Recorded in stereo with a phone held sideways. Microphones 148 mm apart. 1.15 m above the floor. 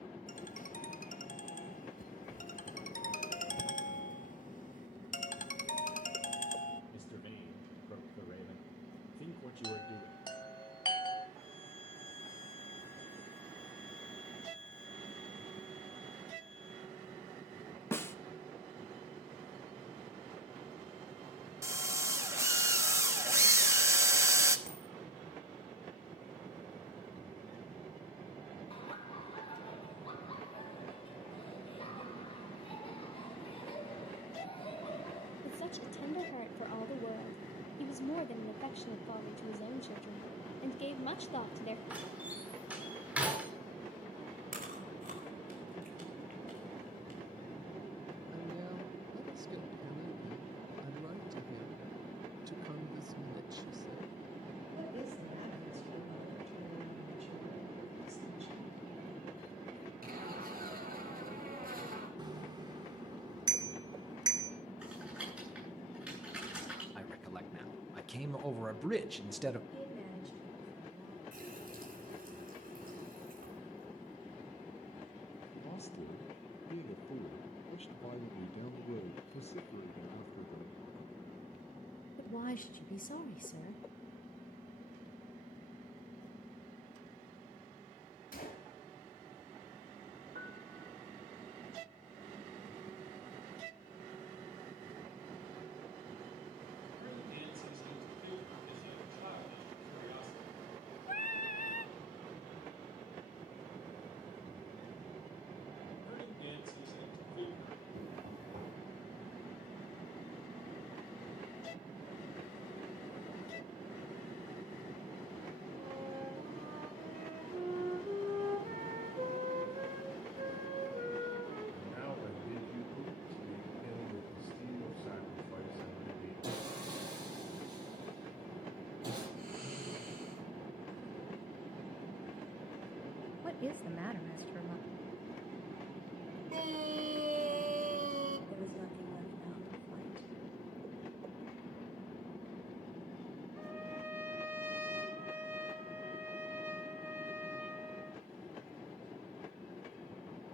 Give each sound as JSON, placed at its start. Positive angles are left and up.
{"t": 0.3, "sound": "a ringtone", "side_deg": 65, "distance_m": 0.6}
{"t": 6.9, "sound": "a man speaking", "side_deg": 30, "distance_m": 1.5}
{"t": 9.6, "sound": "a chime", "side_deg": 30, "distance_m": 1.0}
{"t": 11.4, "sound": "a violin", "side_deg": -40, "distance_m": 4.0}
{"t": 17.9, "sound": "a snare drum", "side_deg": 15, "distance_m": 0.7}
{"t": 21.6, "sound": "a drill", "side_deg": -20, "distance_m": 1.1}
{"t": 24.7, "sound": "a dropped coin", "side_deg": 75, "distance_m": 4.5}
{"t": 28.7, "sound": "laughter", "side_deg": 35, "distance_m": 1.5}
{"t": 35.4, "sound": "a woman speaking", "side_deg": 45, "distance_m": 0.8}
{"t": 41.9, "sound": "a door slam", "side_deg": -10, "distance_m": 3.0}
{"t": 44.5, "sound": "chewing", "side_deg": -65, "distance_m": 3.5}
{"t": 48.3, "sound": "a woman speaking", "side_deg": -25, "distance_m": 0.5}
{"t": 54.8, "sound": "a woman speaking", "side_deg": -45, "distance_m": 4.0}
{"t": 60.0, "sound": "a zipper", "side_deg": -80, "distance_m": 8.0}
{"t": 62.2, "sound": "a bicycle bell", "side_deg": -30, "distance_m": 2.0}
{"t": 64.8, "sound": "typing on a keyboard", "side_deg": -5, "distance_m": 9.5}
{"t": 67.0, "sound": "a man speaking", "side_deg": 0, "distance_m": 1.1}
{"t": 69.7, "sound": "a woman speaking", "side_deg": 0, "distance_m": 5.5}
{"t": 71.3, "sound": "a running tap", "side_deg": -75, "distance_m": 4.0}
{"t": 75.5, "sound": "a man speaking", "side_deg": 45, "distance_m": 0.8}
{"t": 82.2, "sound": "a woman speaking", "side_deg": 65, "distance_m": 1.0}
{"t": 88.3, "sound": "a gunshot", "side_deg": 75, "distance_m": 3.5}
{"t": 90.3, "sound": "a piano", "side_deg": -80, "distance_m": 1.6}
{"t": 97.0, "sound": "a man speaking", "side_deg": -85, "distance_m": 7.0}
{"t": 101.1, "sound": "singing", "side_deg": 60, "distance_m": 0.8}
{"t": 106.0, "sound": "a man speaking", "side_deg": 30, "distance_m": 4.0}
{"t": 107.9, "sound": "knocking", "side_deg": -55, "distance_m": 5.5}
{"t": 115.7, "sound": "a flute", "side_deg": -40, "distance_m": 6.0}
{"t": 121.7, "sound": "a man speaking", "side_deg": 10, "distance_m": 5.5}
{"t": 126.4, "sound": "sawing", "side_deg": -25, "distance_m": 5.0}
{"t": 129.4, "sound": "snoring", "side_deg": -65, "distance_m": 8.0}
{"t": 133.4, "sound": "a woman speaking", "side_deg": -10, "distance_m": 0.5}
{"t": 136.5, "sound": "a scream", "side_deg": -60, "distance_m": 1.2}
{"t": 138.5, "sound": "a woman speaking", "side_deg": -10, "distance_m": 3.0}
{"t": 143.6, "sound": "a trumpet", "side_deg": -15, "distance_m": 2.0}